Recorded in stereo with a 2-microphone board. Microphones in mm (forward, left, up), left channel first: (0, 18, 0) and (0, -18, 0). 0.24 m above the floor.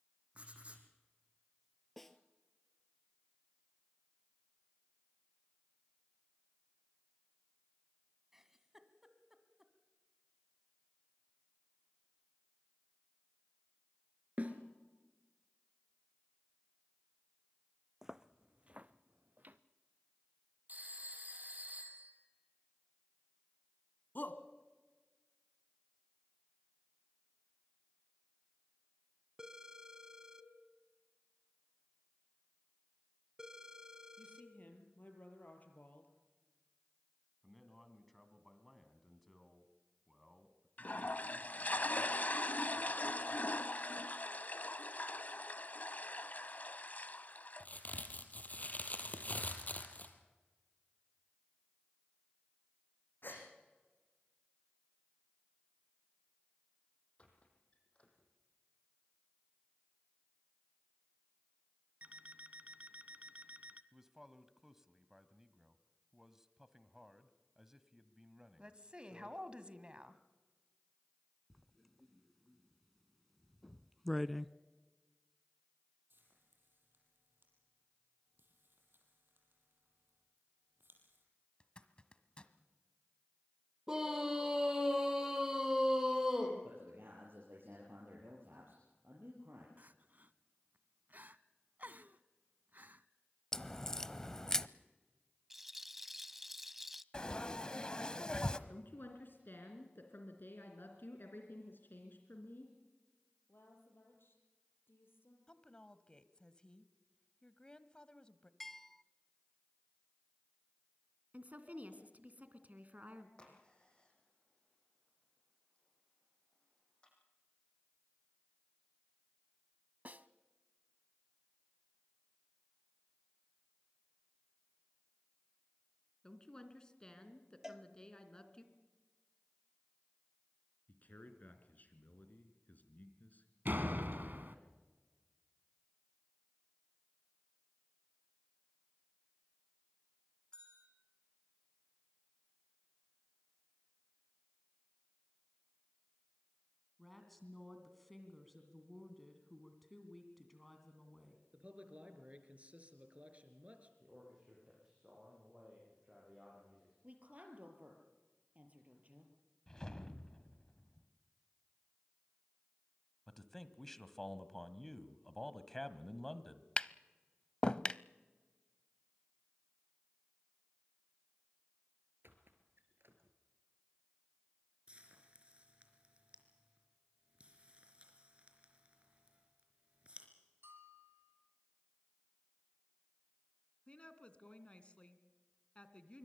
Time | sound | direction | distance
0.3 | writing | 35° right (ahead or behind) | 3.5 m
2.0 | a snare drum | 5° left (ahead or behind) | 1.4 m
8.3 | a giggle | 10° right (ahead or behind) | 1.7 m
14.4 | a snare drum | 40° right (ahead or behind) | 2.5 m
18.0 | footsteps | 10° right (ahead or behind) | 0.8 m
20.7 | a phone ringing | 50° right (ahead or behind) | 4 m
24.1 | a shout | 55° left (ahead or behind) | 1.6 m
29.4 | a phone ringing | 20° right (ahead or behind) | 1.3 m
34.2 | a woman speaking | 45° left (ahead or behind) | 5 m
37.4 | a man speaking | 5° left (ahead or behind) | 2 m
40.8 | a toilet flushing | 50° left (ahead or behind) | 0.7 m
47.6 | a crack | 45° left (ahead or behind) | 2.5 m
53.2 | a gasp | 60° left (ahead or behind) | 6 m
57.2 | a squeak | 35° left (ahead or behind) | 5 m
62.0 | an alarm clock | 40° right (ahead or behind) | 1.0 m
63.9 | a man speaking | 10° right (ahead or behind) | 1.5 m
68.6 | a woman speaking | 25° right (ahead or behind) | 1.6 m
71.5 | writing | centre (ahead or behind) | 0.6 m
76.1 | frying | 65° right (ahead or behind) | 5 m
81.6 | a zipper | 30° left (ahead or behind) | 1.6 m
83.9 | a scream | 15° right (ahead or behind) | 6.5 m
86.6 | a man speaking | 70° right (ahead or behind) | 5.5 m
89.8 | crying | 55° right (ahead or behind) | 0.7 m
93.5 | a crack | 15° left (ahead or behind) | 0.6 m
95.5 | a rattle | 5° right (ahead or behind) | 0.5 m
97.1 | frying | 25° left (ahead or behind) | 1.2 m
98.7 | a woman speaking | 60° left (ahead or behind) | 3 m
103.5 | a woman speaking | 75° left (ahead or behind) | 7.5 m
105.5 | a woman speaking | 25° left (ahead or behind) | 1.2 m
108.6 | a bell | 5° left (ahead or behind) | 0.5 m
111.3 | a woman speaking | 40° right (ahead or behind) | 2.5 m
113.4 | a crack | 25° left (ahead or behind) | 6.5 m
120.0 | a snare drum | 50° right (ahead or behind) | 0.8 m
126.2 | a woman speaking | 20° left (ahead or behind) | 3 m
127.6 | a cowbell | 15° right (ahead or behind) | 1.5 m
130.9 | a man speaking | 45° left (ahead or behind) | 3.5 m
133.7 | a door slam | 60° right (ahead or behind) | 1.8 m
140.5 | a bell | 20° left (ahead or behind) | 3.5 m
147.0 | a woman speaking | 5° left (ahead or behind) | 2.5 m
151.5 | a man speaking | 35° right (ahead or behind) | 4 m
154.0 | a man speaking | 10° right (ahead or behind) | 8.5 m
157.0 | a woman speaking | 40° right (ahead or behind) | 5 m
159.7 | a whoosh | 20° left (ahead or behind) | 2.0 m
163.3 | a man speaking | 10° left (ahead or behind) | 1.5 m
166.8 | tapping | 30° left (ahead or behind) | 0.5 m
172.2 | a squeak | 75° right (ahead or behind) | 3 m
174.9 | frying | 35° right (ahead or behind) | 4 m
180.6 | a bell | 85° right | 3 m
183.9 | a woman speaking | 35° left (ahead or behind) | 2 m